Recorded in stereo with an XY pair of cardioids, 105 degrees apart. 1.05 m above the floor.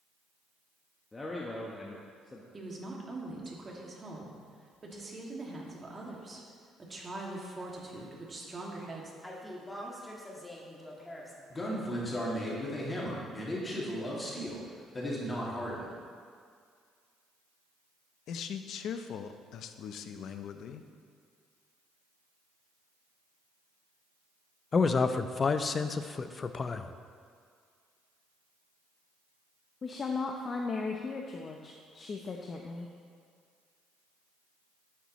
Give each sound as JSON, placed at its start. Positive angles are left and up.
{"t": 1.1, "sound": "a man speaking", "azimuth_deg": 20, "distance_m": 1.1}
{"t": 2.5, "sound": "a woman speaking", "azimuth_deg": -30, "distance_m": 2.0}
{"t": 9.2, "sound": "a woman speaking", "azimuth_deg": 10, "distance_m": 1.9}
{"t": 11.5, "sound": "a man speaking", "azimuth_deg": 25, "distance_m": 2.5}
{"t": 18.3, "sound": "a man speaking", "azimuth_deg": 70, "distance_m": 0.6}
{"t": 24.7, "sound": "a man speaking", "azimuth_deg": 35, "distance_m": 0.6}
{"t": 29.8, "sound": "a woman speaking", "azimuth_deg": 40, "distance_m": 0.7}